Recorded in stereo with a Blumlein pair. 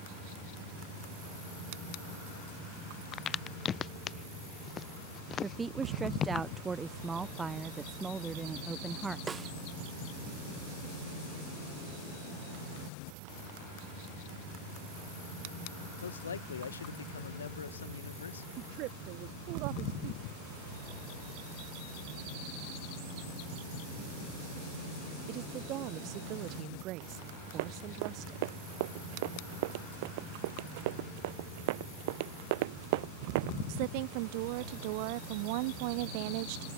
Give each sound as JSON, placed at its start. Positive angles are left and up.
{"t": 3.1, "sound": "a crack", "azimuth_deg": 25}
{"t": 5.4, "sound": "a woman speaking", "azimuth_deg": -15}
{"t": 9.3, "sound": "a snare drum", "azimuth_deg": -15}
{"t": 16.0, "sound": "a man speaking", "azimuth_deg": 70}
{"t": 18.6, "sound": "a woman speaking", "azimuth_deg": -40}
{"t": 25.3, "sound": "a woman speaking", "azimuth_deg": -35}
{"t": 27.6, "sound": "running footsteps", "azimuth_deg": -50}
{"t": 33.7, "sound": "a woman speaking", "azimuth_deg": -45}